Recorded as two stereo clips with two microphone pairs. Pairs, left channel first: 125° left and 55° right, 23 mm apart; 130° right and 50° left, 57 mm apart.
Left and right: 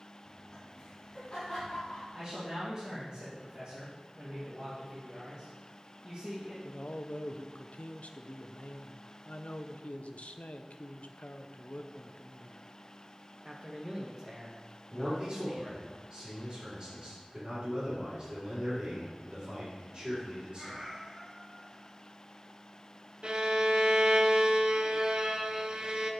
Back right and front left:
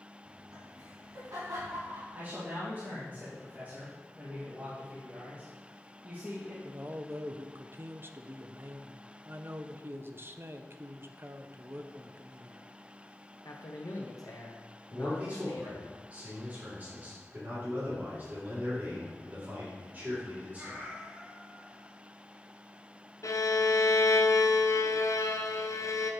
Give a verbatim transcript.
I shall now return, said the professor, when we could walk a few yards. You see, it... But although he pretends to be a man, I know that he is a snake who is power to work like a man. After renewing his hair, War peaceful, seeing his earnestness, could not do otherwise than lend their aid in the fight and cheerfully did so.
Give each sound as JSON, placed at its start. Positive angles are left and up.
{"t": 0.2, "sound": "laughter", "azimuth_deg": 70, "distance_m": 3.5}
{"t": 2.1, "sound": "a man speaking", "azimuth_deg": -5, "distance_m": 2.5}
{"t": 6.6, "sound": "a man speaking", "azimuth_deg": 100, "distance_m": 0.6}
{"t": 13.4, "sound": "a man speaking", "azimuth_deg": -125, "distance_m": 0.9}
{"t": 14.9, "sound": "a man speaking", "azimuth_deg": 0, "distance_m": 3.5}
{"t": 20.5, "sound": "a cat meowing", "azimuth_deg": 0, "distance_m": 3.5}
{"t": 23.2, "sound": "a violin", "azimuth_deg": -105, "distance_m": 0.6}